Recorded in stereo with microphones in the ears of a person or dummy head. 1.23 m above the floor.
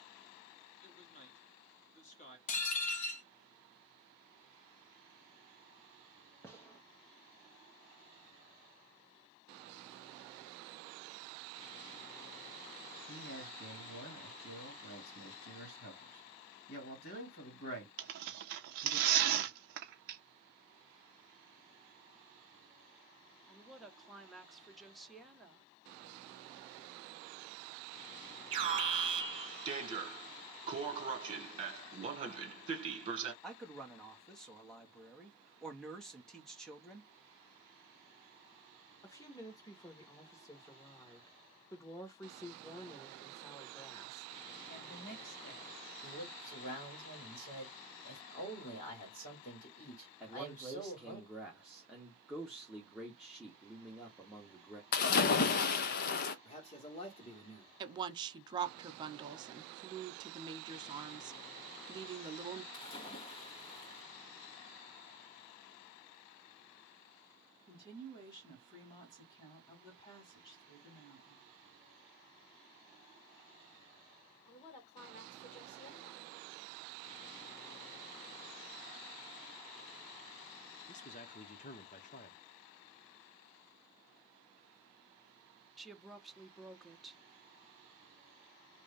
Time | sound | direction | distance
0.8 | a man speaking | 45° left (ahead or behind) | 1.6 m
2.5 | dishes clattering | 45° left (ahead or behind) | 1.0 m
6.4 | a gunshot | 15° left (ahead or behind) | 0.8 m
13.1 | a man speaking | 65° left (ahead or behind) | 2.0 m
18.0 | tearing paper | 50° right (ahead or behind) | 0.6 m
23.5 | a woman speaking | centre (ahead or behind) | 0.7 m
28.5 | an alarm | 35° right (ahead or behind) | 1.3 m
33.4 | a man speaking | 5° left (ahead or behind) | 0.9 m
39.0 | a woman speaking | 15° left (ahead or behind) | 1.3 m
44.7 | a woman speaking | 60° left (ahead or behind) | 1.7 m
46.0 | a man speaking | 45° left (ahead or behind) | 1.6 m
50.2 | a man speaking | centre (ahead or behind) | 1.0 m
54.9 | a splash | 55° left (ahead or behind) | 0.6 m
56.5 | a man speaking | 35° left (ahead or behind) | 1.4 m
57.8 | a woman speaking | 30° right (ahead or behind) | 0.6 m
62.7 | a splash | 35° left (ahead or behind) | 0.8 m
67.7 | a woman speaking | 25° left (ahead or behind) | 1.7 m
74.5 | a woman speaking | 35° left (ahead or behind) | 1.6 m
80.9 | a man speaking | 35° left (ahead or behind) | 0.6 m
85.8 | a woman speaking | centre (ahead or behind) | 0.7 m